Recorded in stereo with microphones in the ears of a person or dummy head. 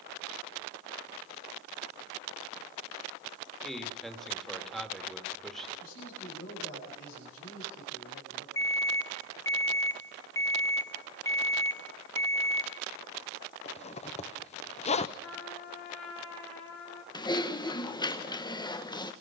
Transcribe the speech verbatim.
He, fencing for a topic, would push. Precis, du yoga is juice to yoga.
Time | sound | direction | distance
3.6 | a man speaking | centre (ahead or behind) | 2 m
5.8 | a man speaking | 85° left | 10 m
8.6 | an alarm | 15° left (ahead or behind) | 0.8 m
13.7 | a zipper | 35° left (ahead or behind) | 0.8 m
15.2 | a trumpet | 75° left (ahead or behind) | 5 m
17.1 | typing on a keyboard | 25° left (ahead or behind) | 0.9 m